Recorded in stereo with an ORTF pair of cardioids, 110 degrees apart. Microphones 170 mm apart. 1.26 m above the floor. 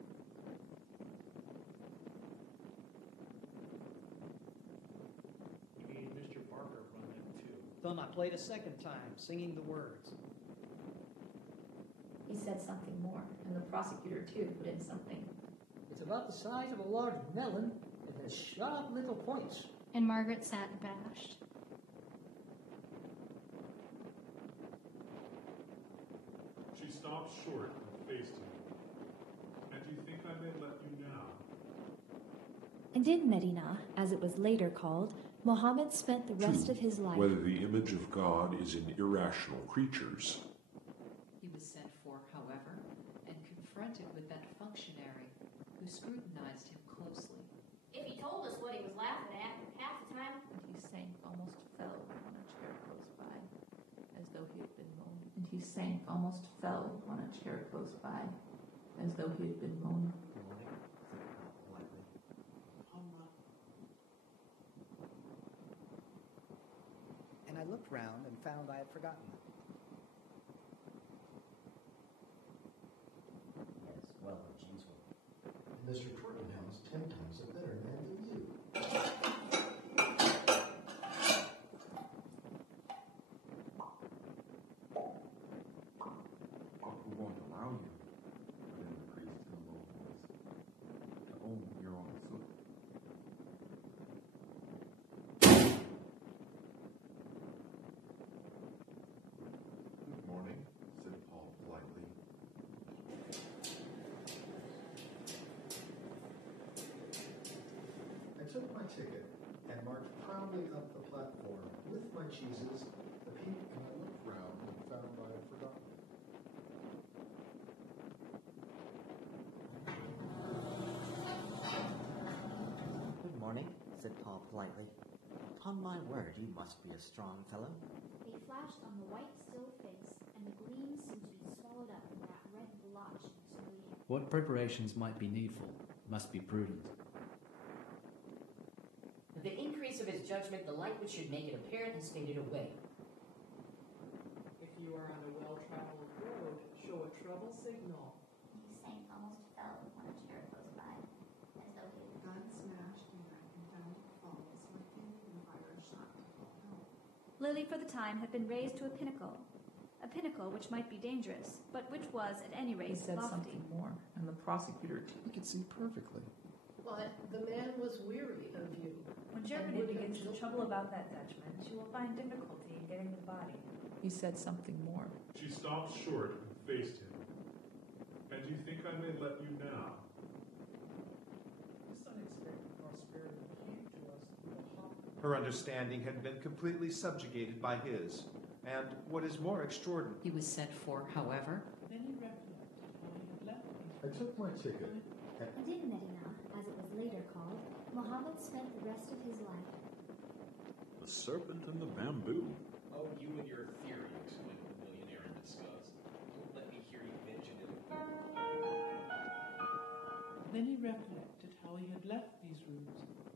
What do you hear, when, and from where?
5.8 s a man speaking: 50° right, 2 m
7.8 s a man speaking: 45° left, 1.0 m
12.3 s a woman speaking: 60° right, 4 m
15.9 s a man speaking: 20° right, 1.3 m
19.9 s a woman speaking: 5° left, 0.7 m
26.8 s a man speaking: 25° right, 3 m
33.0 s a woman speaking: 40° right, 0.5 m
36.4 s a man speaking: 55° right, 0.7 m
41.4 s a woman speaking: 65° left, 1.3 m
47.9 s a woman speaking: 50° right, 4.5 m
50.5 s a woman speaking: 55° right, 0.8 m
55.4 s a woman speaking: 10° right, 1.4 m
60.2 s a man speaking: 20° right, 3.5 m
67.5 s a man speaking: 60° left, 0.5 m
73.8 s a man speaking: 55° right, 4.5 m
75.8 s a man speaking: 30° right, 5 m
78.8 s dishes clattering: 40° right, 1.4 m
83.8 s a pop: 50° right, 2.5 m
86.8 s a man speaking: 15° right, 1.5 m
95.4 s a door slam: 60° right, 1.2 m
100.0 s a man speaking: 25° right, 2.5 m
103.1 s knocking: 25° right, 3 m
108.4 s a man speaking: 40° right, 3.5 m
113.7 s a man speaking: 35° right, 1.5 m
119.7 s a sliding door: 25° left, 1.1 m
123.2 s a man speaking: 20° right, 0.8 m
128.2 s a woman speaking: 10° right, 1.0 m
134.1 s a man speaking: 45° left, 0.6 m
139.3 s a man speaking: 55° right, 4.5 m
144.6 s a woman speaking: 25° left, 1.7 m
148.5 s a woman speaking: 30° right, 4.5 m
152.2 s a woman speaking: 20° right, 3.5 m
157.4 s a woman speaking: 5° right, 0.7 m
162.9 s a woman speaking: 10° right, 1.3 m
165.2 s a man speaking: 35° right, 0.6 m
166.8 s a woman speaking: 15° right, 2.5 m
169.3 s a woman speaking: 10° left, 2.0 m
174.0 s a woman speaking: 60° right, 0.7 m
175.3 s a man speaking: 30° right, 3.5 m
181.9 s a woman speaking: 35° right, 5 m
185.2 s a man speaking: straight ahead, 1.1 m
190.2 s a woman speaking: 70° left, 1.0 m
191.8 s a woman speaking: 50° left, 1.8 m
194.0 s a man speaking: 20° left, 0.9 m
195.6 s a woman speaking: 20° right, 1.3 m
201.0 s a man speaking: 15° right, 0.7 m
202.9 s a man speaking: 55° right, 4 m
207.9 s a piano: 40° right, 3 m
210.4 s a woman speaking: 45° left, 1.3 m